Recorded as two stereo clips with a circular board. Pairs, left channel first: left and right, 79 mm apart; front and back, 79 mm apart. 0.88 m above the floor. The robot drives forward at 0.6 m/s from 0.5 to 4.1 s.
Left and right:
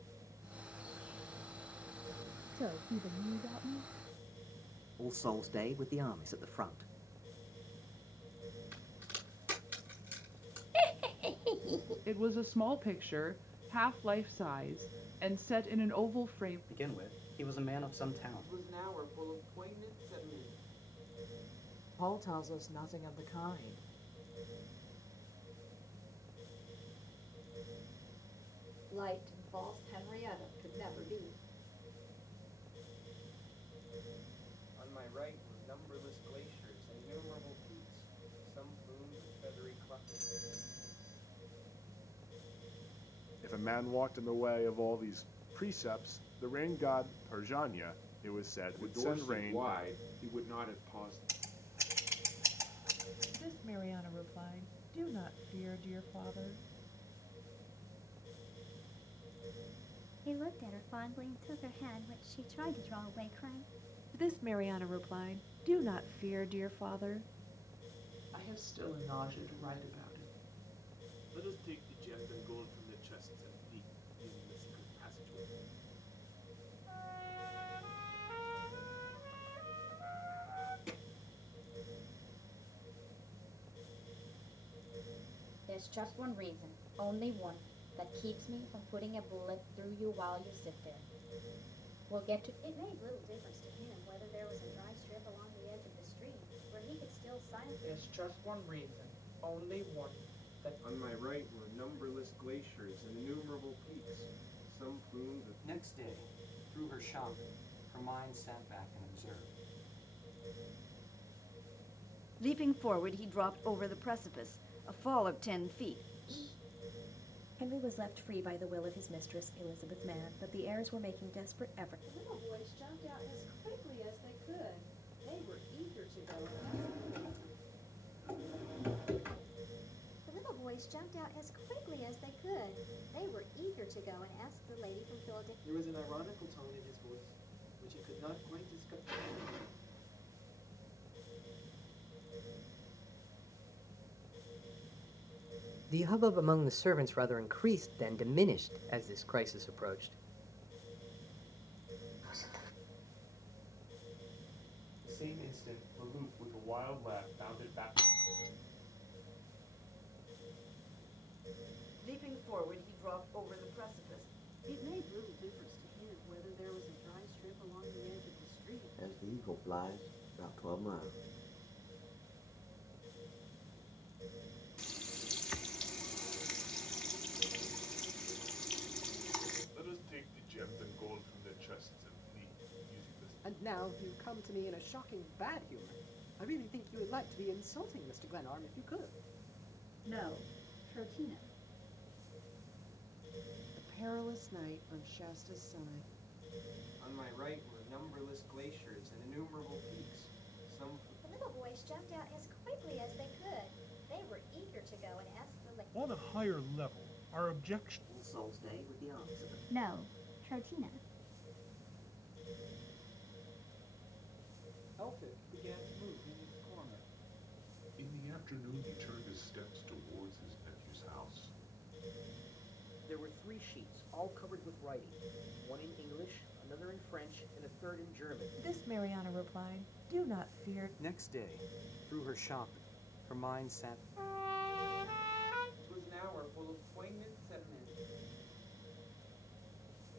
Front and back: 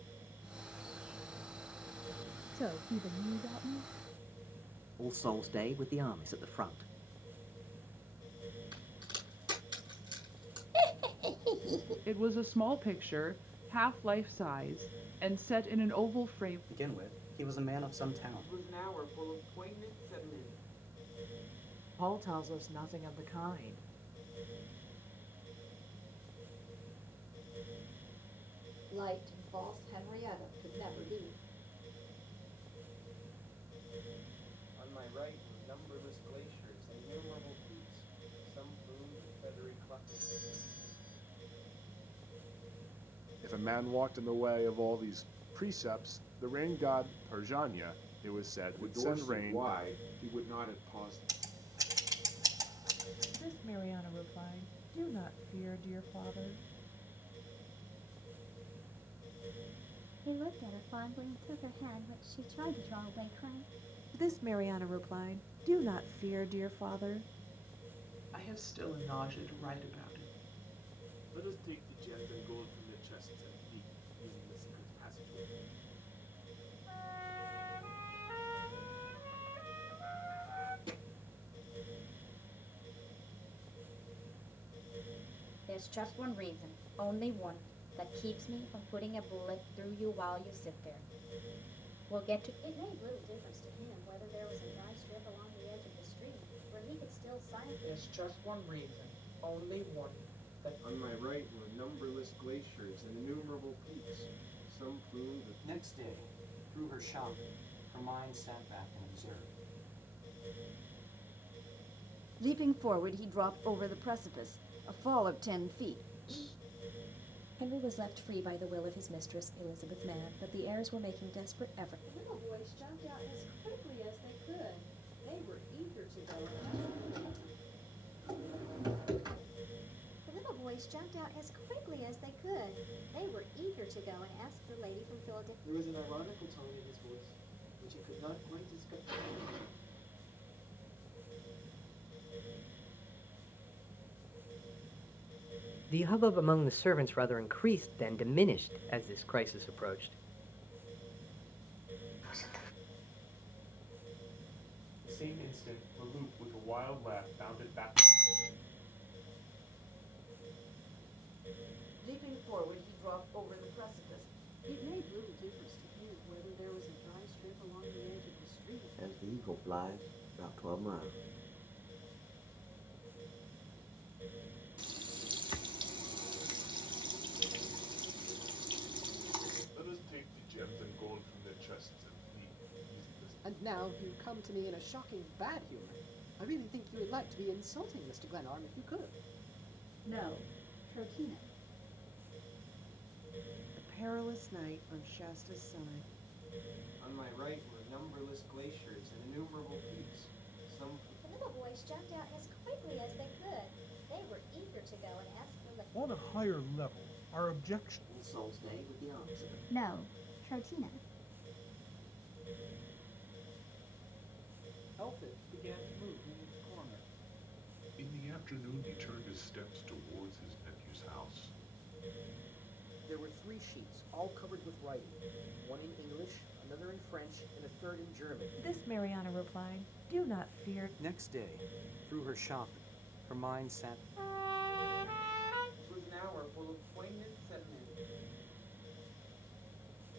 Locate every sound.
2.5 s a woman speaking: 85° right, 0.5 m; by 3.9 s 150° right, 0.9 m
5.0 s a man speaking: 130° right, 0.8 m
8.7 s a crack: 155° right, 4.5 m
10.7 s laughter: 160° right, 0.8 m
12.1 s a woman speaking: 135° right, 0.6 m
16.7 s a man speaking: 150° left, 1.4 m
18.4 s a woman speaking: 70° right, 2 m
22.0 s a woman speaking: 120° left, 0.7 m
28.9 s a woman speaking: 165° right, 3.5 m
34.8 s a man speaking: 170° right, 4.5 m
40.1 s a doorbell: 170° right, 7 m
43.4 s a man speaking: 140° left, 0.5 m
48.7 s a man speaking: 160° right, 1.8 m
51.3 s scissors: 140° right, 1.0 m
53.3 s a woman speaking: 15° left, 0.6 m
60.2 s a woman speaking: 175° left, 1.2 m
64.1 s a woman speaking: 155° right, 0.6 m
68.3 s a woman speaking: 85° right, 2.5 m
71.3 s a man speaking: 140° right, 7.5 m
76.9 s a trumpet: 120° right, 3 m
80.9 s hammering: 170° right, 7 m
85.7 s a woman speaking: 80° right, 1.3 m
92.6 s a woman speaking: 140° right, 5.5 m
97.8 s a woman speaking: 155° right, 4.5 m
100.8 s a man speaking: 150° right, 7.5 m
105.6 s a man speaking: 165° left, 3 m
112.4 s a woman speaking: 170° left, 0.8 m
116.3 s whispering: 85° right, 1.4 m
117.6 s a woman speaking: 150° right, 1.1 m
122.1 s a woman speaking: 145° right, 4.5 m
126.3 s a drawer: 150° right, 3 m
130.3 s a woman speaking: 140° left, 1.6 m
135.6 s a man speaking: 165° right, 6.5 m
139.1 s a zipper: 170° right, 5.5 m
145.9 s a man speaking: 60° right, 0.6 m
152.2 s whispering: 75° right, 1.1 m
155.0 s a man speaking: 115° right, 3 m
158.0 s a bell: 100° left, 1.1 m
162.0 s a woman speaking: 165° right, 3 m
164.7 s a woman speaking: 155° right, 6.5 m
169.0 s a man speaking: 130° left, 1.1 m
174.8 s a running tap: 170° left, 1.0 m
179.8 s a man speaking: 165° right, 4 m
183.4 s a man speaking: 150° left, 1.3 m
190.1 s a woman speaking: 175° right, 6.5 m
193.8 s a woman speaking: 125° right, 0.7 m
197.0 s a man speaking: 170° right, 5.5 m
201.2 s a woman speaking: 170° right, 3.5 m
205.9 s a man speaking: 15° right, 0.5 m
208.1 s a man speaking: 145° right, 7 m
209.7 s a woman speaking: 35° right, 0.8 m
215.0 s a man speaking: 115° right, 2 m
218.0 s a man speaking: 100° right, 2.5 m
223.1 s a man speaking: 150° left, 1.4 m
228.6 s a woman speaking: 55° right, 0.9 m
231.0 s a man speaking: 135° left, 0.6 m
234.2 s a trumpet: 135° right, 2 m
235.8 s a woman speaking: 130° right, 4 m